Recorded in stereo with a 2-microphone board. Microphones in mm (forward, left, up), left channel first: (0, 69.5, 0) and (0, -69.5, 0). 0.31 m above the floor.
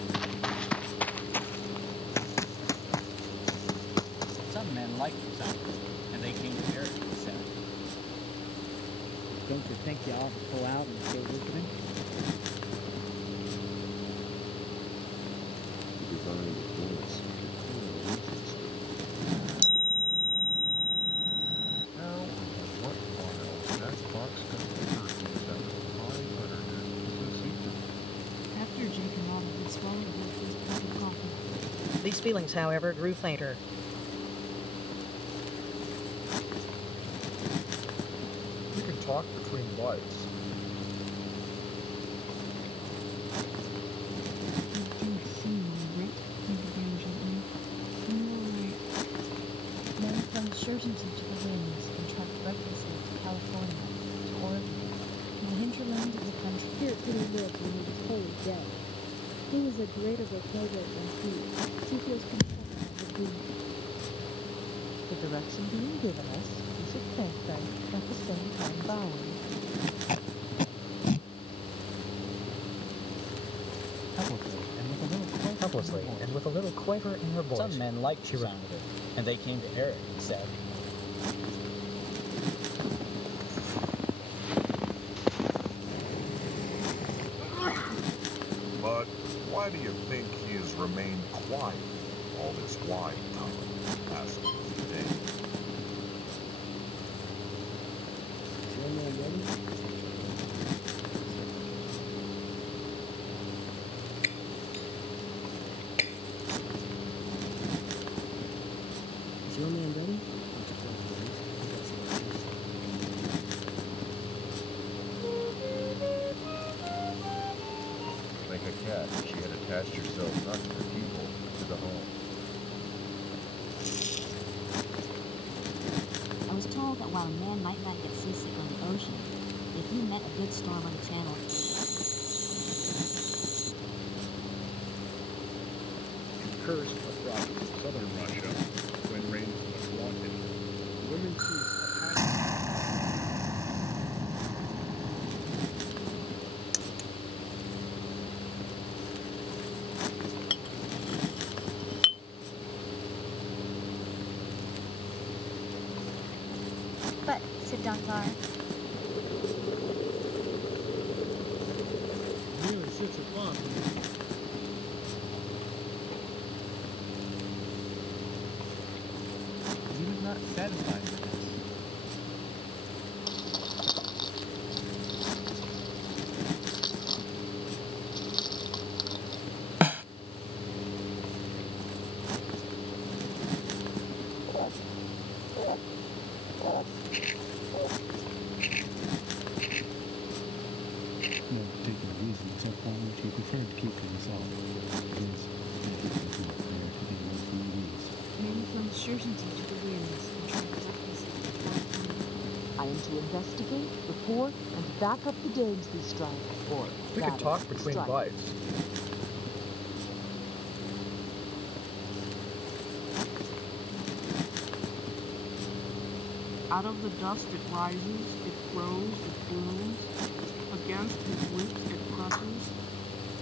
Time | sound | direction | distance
0.1 | running footsteps | centre (ahead or behind) | ?
4.5 | a man speaking | 5° right (ahead or behind) | ?
9.5 | a man speaking | 85° left | ?
16.0 | a man speaking | 30° left (ahead or behind) | ?
19.3 | a chime | 35° right (ahead or behind) | ?
22.0 | a man speaking | 15° left (ahead or behind) | ?
28.6 | a woman speaking | 65° left (ahead or behind) | ?
32.0 | a man speaking | 10° right (ahead or behind) | ?
38.8 | a man speaking | 25° left (ahead or behind) | ?
44.7 | a woman speaking | 65° right (ahead or behind) | ?
50.0 | a woman speaking | 35° right (ahead or behind) | ?
56.8 | a woman speaking | 85° left | ?
62.4 | a thud | 70° left (ahead or behind) | ?
65.1 | a woman speaking | 30° left (ahead or behind) | ?
69.9 | tape being pulled | 60° left (ahead or behind) | ?
74.2 | a man speaking | 10° left (ahead or behind) | ?
75.6 | a man speaking | 25° left (ahead or behind) | ?
77.5 | a man speaking | 35° left (ahead or behind) | ?
82.8 | footsteps | 30° right (ahead or behind) | ?
85.9 | boiling | 65° left (ahead or behind) | ?
87.4 | a sneeze | 15° left (ahead or behind) | ?
88.8 | a man speaking | 20° right (ahead or behind) | ?
94.4 | a violin | 75° left (ahead or behind) | ?
98.6 | a man speaking | 70° left (ahead or behind) | ?
104.2 | breaking glass | 55° left (ahead or behind) | ?
109.5 | a man speaking | 45° left (ahead or behind) | ?
115.2 | a flute | 5° right (ahead or behind) | ?
118.5 | a man speaking | 5° left (ahead or behind) | ?
123.8 | a dropped coin | 55° left (ahead or behind) | ?
126.5 | a woman speaking | 40° left (ahead or behind) | ?
131.5 | a bell | 55° right (ahead or behind) | ?
136.4 | a man speaking | 10° left (ahead or behind) | ?
141.4 | an explosion | 20° right (ahead or behind) | ?
146.7 | keys jangling | centre (ahead or behind) | ?
150.5 | a clink | 35° left (ahead or behind) | ?
157.3 | a woman speaking | 5° right (ahead or behind) | ?
158.9 | boiling | 35° left (ahead or behind) | ?
162.5 | a man speaking | 45° right (ahead or behind) | ?
163.9 | a sliding door | 45° left (ahead or behind) | ?
169.9 | a man speaking | 10° right (ahead or behind) | ?
173.3 | keys jangling | 30° left (ahead or behind) | ?
179.8 | a snare drum | 15° right (ahead or behind) | ?
184.5 | a squeak | 75° left (ahead or behind) | ?
187.1 | a camera shutter | 65° left (ahead or behind) | ?
191.5 | a man speaking | 60° right (ahead or behind) | ?
198.4 | a woman speaking | 55° right (ahead or behind) | ?
202.8 | a woman speaking | 25° left (ahead or behind) | ?
207.2 | a man speaking | 10° right (ahead or behind) | ?
216.7 | a woman speaking | 15° right (ahead or behind) | ?
222.3 | a clap | 25° left (ahead or behind) | ?